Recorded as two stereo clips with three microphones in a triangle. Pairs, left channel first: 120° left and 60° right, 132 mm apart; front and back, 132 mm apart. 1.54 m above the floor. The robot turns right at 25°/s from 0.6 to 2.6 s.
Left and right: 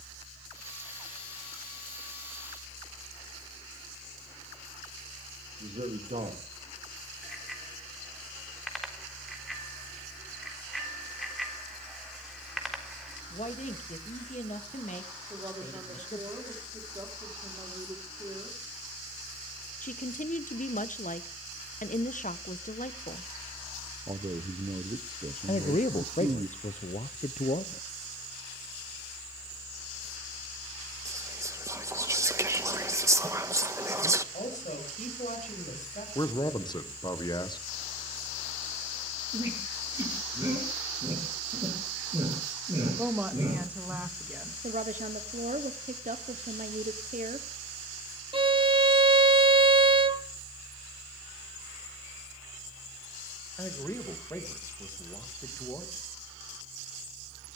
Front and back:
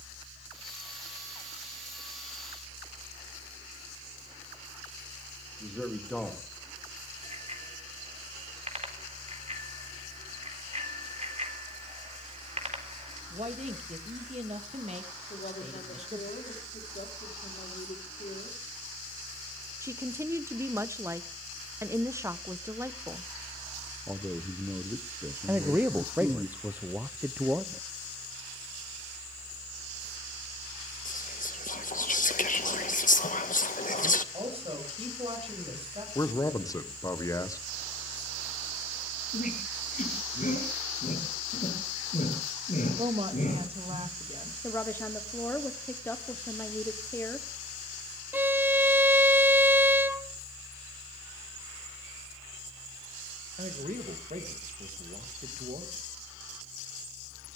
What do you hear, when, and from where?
5.6 s a man speaking: 90° right, 2.5 m
7.2 s a bicycle bell: 150° right, 3.5 m
13.3 s a man speaking: 145° left, 2.5 m
15.3 s a woman speaking: straight ahead, 3 m
19.8 s a woman speaking: 110° left, 1.0 m
24.1 s a man speaking: 110° right, 0.7 m
25.5 s a man speaking: 100° left, 0.6 m
31.1 s whispering: 5° left, 1.4 m
34.3 s a woman speaking: 135° left, 6.5 m
36.1 s a man speaking: 65° left, 1.3 m
39.3 s a squeak: straight ahead, 9 m
43.0 s a woman speaking: 140° right, 1.9 m
44.6 s a woman speaking: 75° right, 1.1 m
48.3 s a violin: 105° right, 1.3 m
53.6 s a man speaking: 170° right, 2.5 m